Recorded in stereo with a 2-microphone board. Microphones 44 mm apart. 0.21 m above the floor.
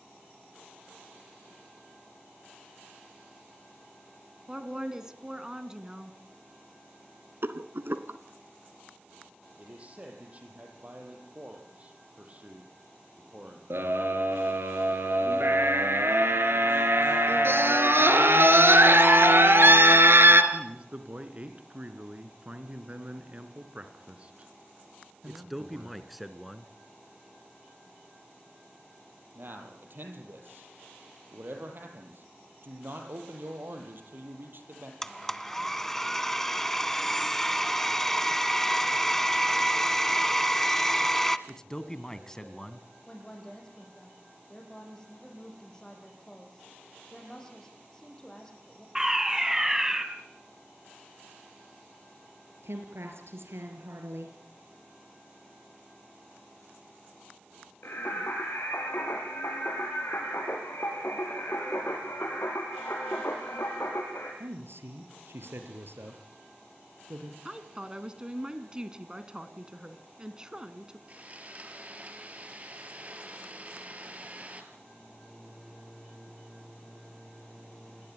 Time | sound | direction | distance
4.5 | a woman speaking | 15° right (ahead or behind) | 2.5 m
7.4 | a rattle | 60° right (ahead or behind) | 1.7 m
9.6 | a man speaking | 30° right (ahead or behind) | 6 m
13.7 | a scream | 60° right (ahead or behind) | 4 m
20.5 | a man speaking | 30° right (ahead or behind) | 2.5 m
25.3 | a man speaking | centre (ahead or behind) | 2 m
29.4 | a man speaking | 50° right (ahead or behind) | 5.5 m
35.0 | a blender | 10° left (ahead or behind) | 1.0 m
41.5 | a man speaking | 15° left (ahead or behind) | 2 m
43.1 | a woman speaking | 15° left (ahead or behind) | 8.5 m
49.0 | a fire alarm | 10° right (ahead or behind) | 2.5 m
52.6 | a woman speaking | 70° right (ahead or behind) | 4 m
57.8 | singing | 75° left (ahead or behind) | 5 m
64.4 | a man speaking | 65° right (ahead or behind) | 5 m
67.5 | a woman speaking | 20° right (ahead or behind) | 2 m
71.1 | sawing | 35° right (ahead or behind) | 3 m
74.7 | a microwave | 20° left (ahead or behind) | 5.5 m